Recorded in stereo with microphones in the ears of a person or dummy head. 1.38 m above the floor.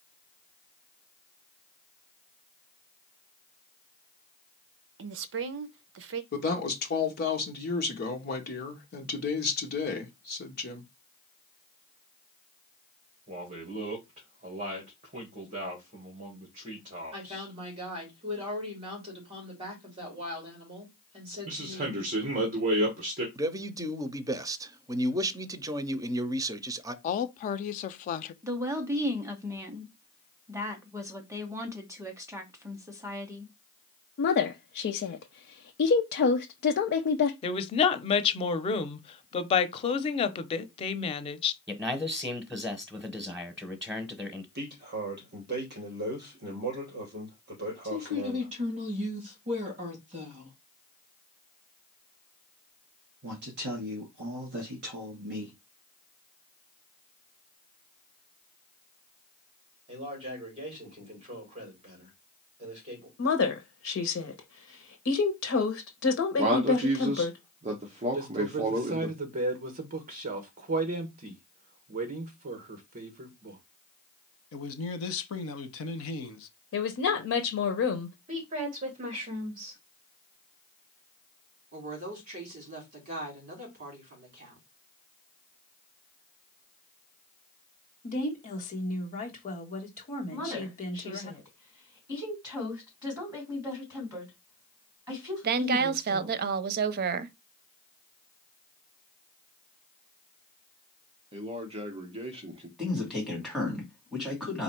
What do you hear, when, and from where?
5.0 s a woman speaking: 60° right (ahead or behind), 0.6 m
6.3 s a woman speaking: 50° left (ahead or behind), 1.1 m
13.3 s a man speaking: 40° right (ahead or behind), 1.9 m
17.1 s a woman speaking: 30° right (ahead or behind), 2.5 m
21.4 s a man speaking: 40° right (ahead or behind), 1.1 m
23.4 s a man speaking: 20° right (ahead or behind), 0.6 m
27.0 s a woman speaking: 45° left (ahead or behind), 0.6 m
28.4 s a woman speaking: 15° right (ahead or behind), 0.9 m
34.2 s a woman speaking: 60° left (ahead or behind), 0.6 m
37.4 s a woman speaking: 30° left (ahead or behind), 0.7 m
41.7 s a man speaking: centre (ahead or behind), 0.8 m
44.5 s a man speaking: 55° right (ahead or behind), 3 m
47.8 s a woman speaking: 40° right (ahead or behind), 2.5 m
53.2 s a man speaking: 60° right (ahead or behind), 2 m
59.9 s a man speaking: 35° right (ahead or behind), 3 m
63.2 s a woman speaking: 70° left (ahead or behind), 1.2 m
66.4 s a man speaking: 35° right (ahead or behind), 0.8 m
68.1 s a man speaking: 45° right (ahead or behind), 1.0 m
74.5 s a man speaking: 80° left, 0.9 m
76.7 s a woman speaking: 80° left, 0.9 m
78.3 s a woman speaking: 40° right (ahead or behind), 1.7 m
81.7 s a woman speaking: 45° right (ahead or behind), 2.5 m
88.0 s a woman speaking: 45° left (ahead or behind), 1.4 m
90.3 s a woman speaking: 15° right (ahead or behind), 3.5 m
95.4 s a woman speaking: 55° right (ahead or behind), 0.5 m
101.3 s a man speaking: 30° right (ahead or behind), 1.0 m
102.8 s a man speaking: centre (ahead or behind), 2.5 m